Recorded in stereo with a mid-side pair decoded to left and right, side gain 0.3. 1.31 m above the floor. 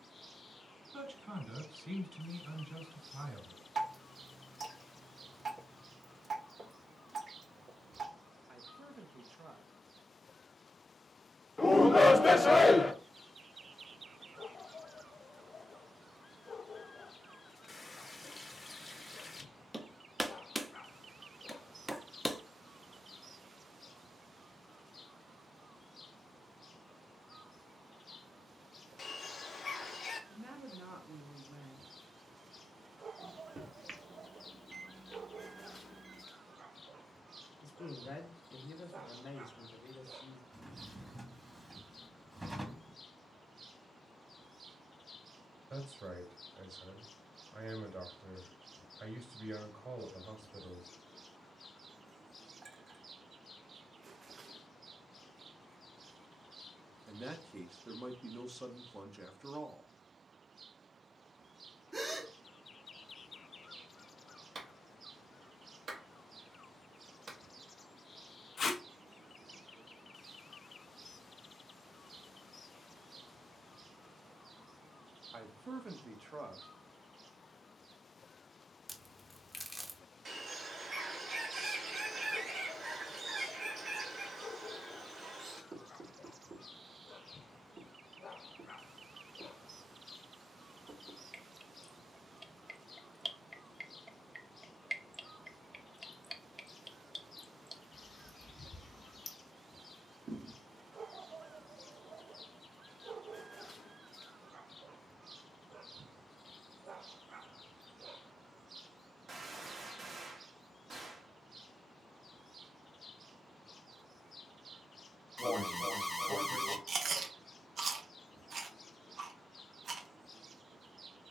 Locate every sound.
0.9 s a man speaking: 50° right, 2.5 m
3.8 s dripping: 65° right, 1.9 m
8.5 s a man speaking: 60° right, 0.8 m
11.6 s a shout: 30° left, 0.8 m
17.7 s a running tap: 40° left, 0.9 m
19.7 s hammering: 10° right, 0.7 m
29.0 s a bird: 65° left, 0.8 m
30.3 s a woman speaking: 45° right, 2 m
33.2 s a microwave: 55° right, 1.2 m
37.6 s a man speaking: 55° left, 1.3 m
40.5 s a drawer: 25° right, 1.4 m
45.7 s a man speaking: 55° right, 2.5 m
52.6 s a clink: 45° right, 1.4 m
57.1 s a man speaking: 30° right, 0.8 m
61.9 s a gasp: 30° right, 0.9 m
64.5 s a clap: 65° right, 1.4 m
68.6 s tape being pulled: 65° left, 0.8 m
75.3 s a man speaking: 50° right, 1.0 m
78.9 s a crack: 10° right, 0.9 m
80.2 s a bird: 60° right, 2.5 m
85.7 s knocking: 60° right, 1.6 m
91.3 s dripping: 5° right, 0.8 m
97.9 s a bird: 60° left, 1.3 m
100.3 s a thud: 65° right, 1.8 m
109.3 s a gunshot: 65° right, 1.3 m
115.4 s an alarm: 25° left, 1.0 m
116.9 s chewing: 70° right, 0.8 m